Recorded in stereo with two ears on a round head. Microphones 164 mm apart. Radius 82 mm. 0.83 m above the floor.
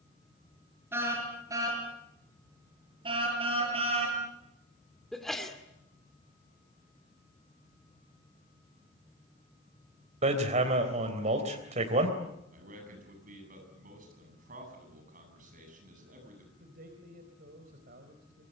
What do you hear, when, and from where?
0.9 s a car horn: 10° right (ahead or behind), 6 m; by 4.2 s 35° right (ahead or behind), 9 m
5.1 s a sneeze: 5° left (ahead or behind), 2.5 m
10.2 s hammering: 40° right (ahead or behind), 3.5 m
12.5 s a man speaking: 45° right (ahead or behind), 8.5 m
16.6 s a man speaking: 50° right (ahead or behind), 3.5 m